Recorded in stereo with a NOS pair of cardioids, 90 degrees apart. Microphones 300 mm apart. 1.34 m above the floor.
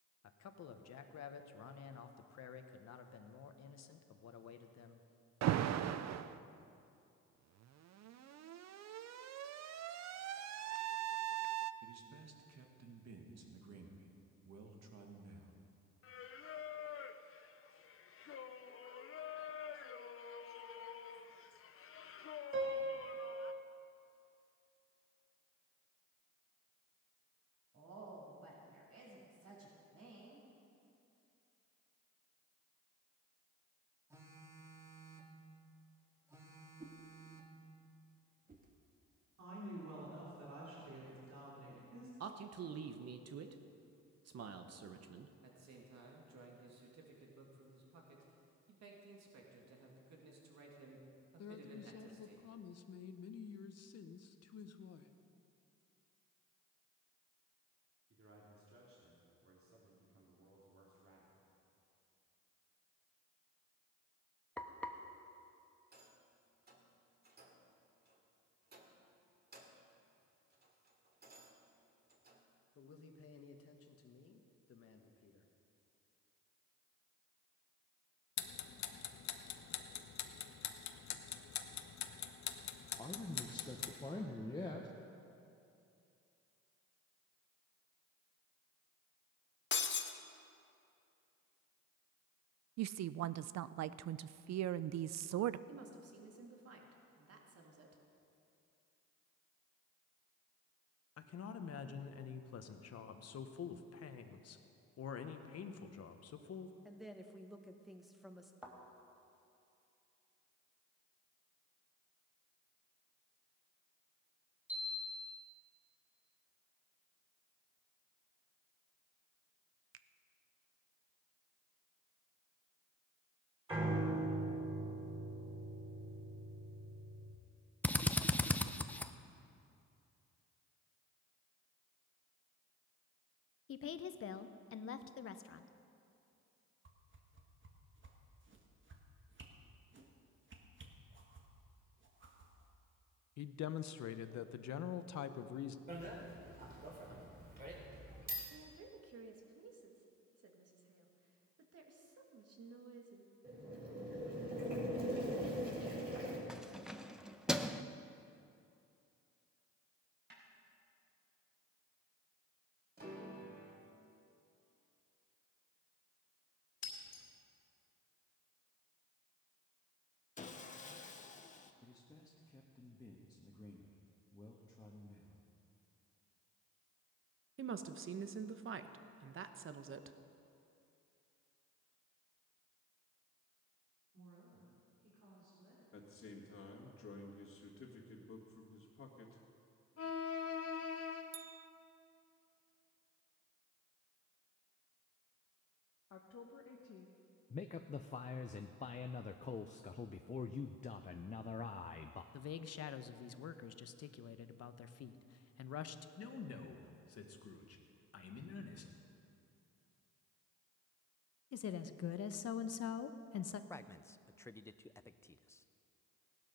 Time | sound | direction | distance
0.2 | a man speaking | 65° left | 1.3 m
5.4 | an alarm | 65° right | 0.6 m
11.8 | a man speaking | 65° right | 2 m
16.0 | singing | 50° left | 0.8 m
22.5 | a piano | 45° right | 3 m
27.7 | a woman speaking | 50° right | 6.5 m
34.1 | a phone buzzing | 10° right | 1.6 m
36.8 | a whoosh | 30° right | 1.9 m
39.4 | a woman speaking | 65° right | 3.5 m
42.2 | a man speaking | 55° right | 1.1 m
45.4 | a man speaking | 65° right | 2.5 m
51.4 | a woman speaking | 55° left | 1.1 m
58.1 | a man speaking | 50° right | 3 m
64.6 | frying | 5° left | 1.3 m
65.9 | a rattle | 35° right | 2 m
72.8 | a man speaking | 50° left | 1.3 m
78.4 | ticking | 70° left | 1.1 m
83.0 | a man speaking | 15° left | 1.3 m
89.7 | breaking glass | 40° left | 1.1 m
92.8 | a woman speaking | 65° right | 0.5 m
95.7 | a woman speaking | 55° right | 2.5 m
101.2 | a woman speaking | 55° left | 1.3 m
106.8 | a woman speaking | straight ahead | 1.6 m
108.6 | a thud | 5° right | 3 m
114.7 | a chime | 5° right | 3 m
119.9 | a finger snap | 50° right | 0.6 m
123.7 | a piano | 20° right | 5 m
127.8 | a drill | 5° left | 0.6 m
133.7 | a woman speaking | 50° left | 0.9 m
136.8 | a whoosh | 40° right | 1.8 m
143.4 | a man speaking | 70° left | 0.8 m
145.9 | a bicycle bell | 30° right | 4 m
148.5 | a woman speaking | 55° right | 2 m
153.4 | boiling | 30° right | 5.5 m
156.5 | keys jangling | straight ahead | 0.7 m
160.3 | a snare drum | 35° right | 4.5 m
163.0 | a piano | 35° right | 4 m
166.8 | breaking glass | 60° left | 2.5 m
170.4 | sawing | 25° left | 1.1 m
171.8 | a man speaking | 15° left | 1.6 m
177.6 | a woman speaking | 45° right | 1.0 m
184.1 | a woman speaking | 60° right | 4.5 m
185.9 | a man speaking | 45° left | 2.0 m
190.0 | a violin | 55° left | 2 m
191.3 | a bell | 60° right | 0.5 m
196.1 | a woman speaking | 55° left | 1.2 m
197.5 | a man speaking | 25° left | 0.6 m
202.3 | a man speaking | 60° left | 0.9 m
206.2 | a man speaking | 55° left | 1.9 m
211.5 | a woman speaking | 60° left | 0.8 m
213.7 | a man speaking | 10° left | 0.5 m